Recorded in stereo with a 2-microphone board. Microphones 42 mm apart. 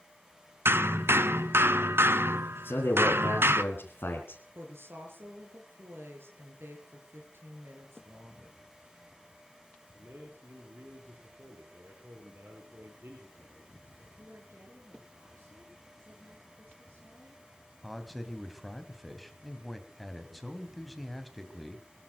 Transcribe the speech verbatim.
So they went past going to fight. For the saucer with the fillets and bake for fifteen minutes longer. Man, he was really disappointed when I told him that I was going Pod said he would fry the fish, and boy had it so enthusiastically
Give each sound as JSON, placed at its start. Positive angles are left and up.
{"t": 0.7, "sound": "hammering", "side_deg": -70, "distance_m": 0.8}
{"t": 2.6, "sound": "a man speaking", "side_deg": 60, "distance_m": 3.5}
{"t": 4.5, "sound": "a woman speaking", "side_deg": -70, "distance_m": 4.5}
{"t": 9.9, "sound": "a man speaking", "side_deg": -65, "distance_m": 5.0}
{"t": 14.2, "sound": "a woman speaking", "side_deg": -70, "distance_m": 6.0}
{"t": 17.8, "sound": "a man speaking", "side_deg": 0, "distance_m": 2.0}